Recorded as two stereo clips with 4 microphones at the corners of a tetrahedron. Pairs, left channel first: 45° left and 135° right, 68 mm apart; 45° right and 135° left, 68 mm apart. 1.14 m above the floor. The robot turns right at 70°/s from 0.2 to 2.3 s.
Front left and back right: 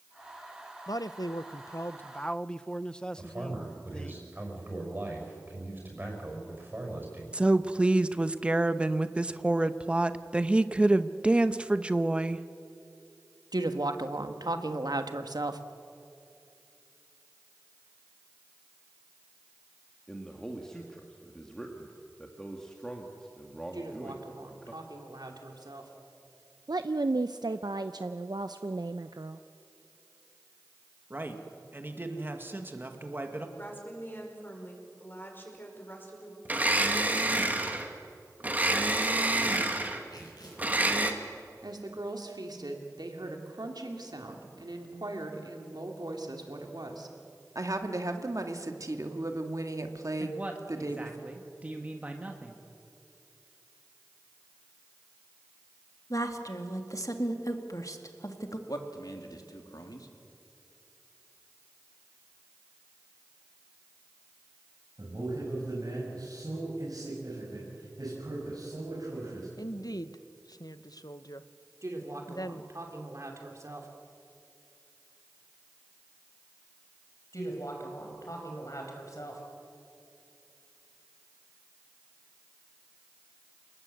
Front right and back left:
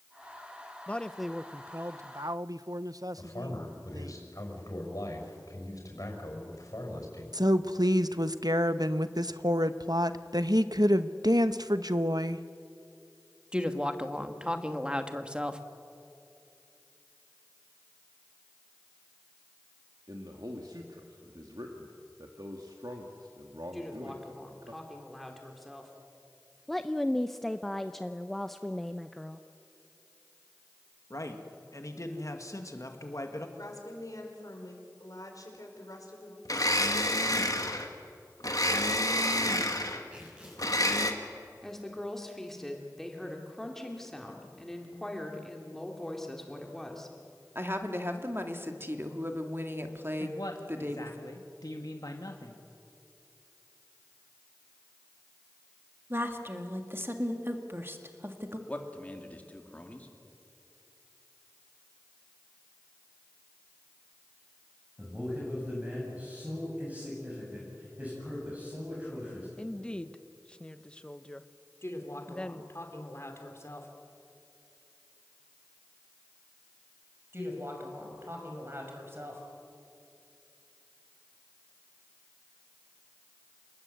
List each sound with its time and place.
0.9 s a man speaking: 20° left, 0.6 m; by 4.2 s 125° left, 0.6 m
3.2 s a man speaking: 75° right, 6 m
7.3 s a woman speaking: 150° left, 0.8 m
13.5 s a woman speaking: 150° right, 1.4 m
20.1 s a man speaking: 130° left, 1.9 m
23.7 s a woman speaking: 135° right, 3 m
26.7 s a woman speaking: 130° right, 0.6 m
31.1 s a man speaking: 75° right, 1.9 m
33.6 s a woman speaking: 15° right, 5 m
36.5 s a blender: 70° right, 1.9 m
40.1 s tearing paper: 65° left, 7 m
41.6 s a woman speaking: 130° right, 2.5 m
47.5 s a woman speaking: 170° right, 1.8 m
50.2 s a man speaking: 65° right, 1.5 m
56.1 s a woman speaking: 80° left, 1.8 m
58.7 s a man speaking: 25° left, 3 m
65.0 s a man speaking: 155° right, 6.5 m
69.6 s a woman speaking: 30° left, 1.0 m
71.8 s a woman speaking: 90° right, 2.5 m
77.3 s a woman speaking: 85° left, 5.5 m